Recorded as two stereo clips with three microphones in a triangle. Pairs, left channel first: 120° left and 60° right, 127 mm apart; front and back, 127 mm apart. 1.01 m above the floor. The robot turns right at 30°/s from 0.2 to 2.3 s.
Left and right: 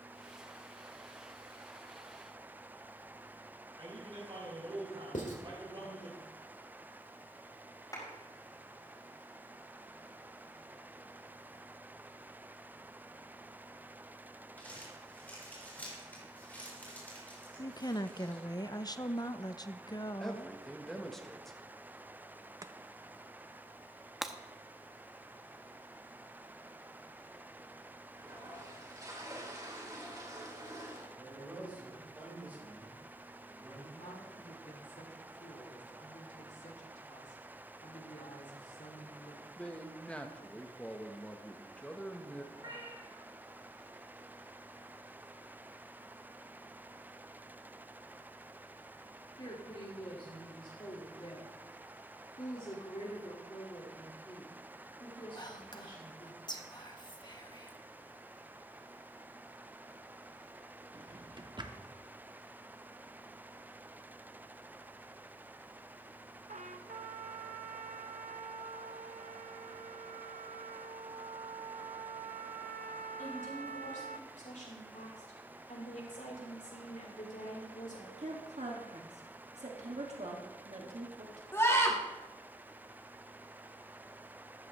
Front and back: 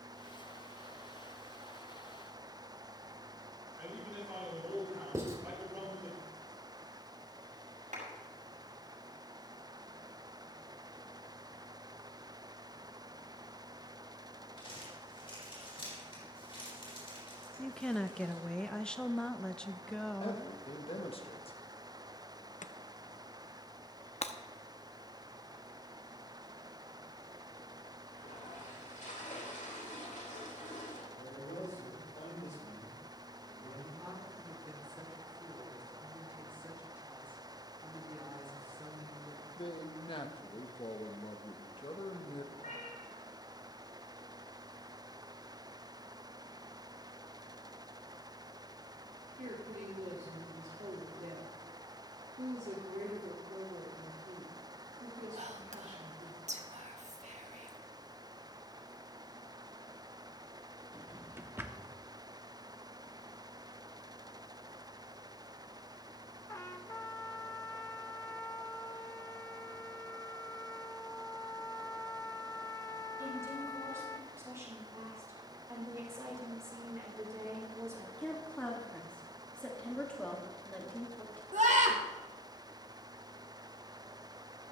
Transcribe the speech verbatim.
And even if I'm an old timer, I could run with the You cannot get away. I shall not let you go. Everything demonstrates. They naturally fall in love with each other and hit. Here, Queen lives in his holy death. He is a greater roller than he, who feels compassion for you. To our fairy. In due course, the procession passed, and the exciting scene of the day was over. Dear Cloud Prince, September twelfth, nineteen forty.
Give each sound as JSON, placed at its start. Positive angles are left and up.
{"t": 3.8, "sound": "a man speaking", "azimuth_deg": -105, "distance_m": 6.0}
{"t": 5.1, "sound": "writing", "azimuth_deg": 115, "distance_m": 2.0}
{"t": 7.9, "sound": "a clap", "azimuth_deg": 180, "distance_m": 4.5}
{"t": 14.6, "sound": "crumpling", "azimuth_deg": 45, "distance_m": 4.5}
{"t": 17.6, "sound": "a woman speaking", "azimuth_deg": 80, "distance_m": 0.6}
{"t": 20.2, "sound": "a man speaking", "azimuth_deg": 35, "distance_m": 1.3}
{"t": 22.6, "sound": "chopping", "azimuth_deg": 5, "distance_m": 0.6}
{"t": 24.2, "sound": "breaking glass", "azimuth_deg": 25, "distance_m": 0.8}
{"t": 28.2, "sound": "a toilet flushing", "azimuth_deg": 5, "distance_m": 3.0}
{"t": 31.1, "sound": "a man speaking", "azimuth_deg": 15, "distance_m": 5.0}
{"t": 34.0, "sound": "a woman speaking", "azimuth_deg": 105, "distance_m": 3.0}
{"t": 39.6, "sound": "a man speaking", "azimuth_deg": 40, "distance_m": 1.3}
{"t": 42.5, "sound": "a cat meowing", "azimuth_deg": -5, "distance_m": 7.5}
{"t": 49.4, "sound": "a woman speaking", "azimuth_deg": 170, "distance_m": 2.5}
{"t": 55.4, "sound": "whispering", "azimuth_deg": 170, "distance_m": 1.5}
{"t": 60.9, "sound": "a drawer", "azimuth_deg": -110, "distance_m": 0.9}
{"t": 66.5, "sound": "a trumpet", "azimuth_deg": -70, "distance_m": 0.7}
{"t": 73.2, "sound": "a woman speaking", "azimuth_deg": 110, "distance_m": 4.5}
{"t": 78.2, "sound": "a woman speaking", "azimuth_deg": -80, "distance_m": 2.0}
{"t": 81.5, "sound": "a scream", "azimuth_deg": -170, "distance_m": 1.9}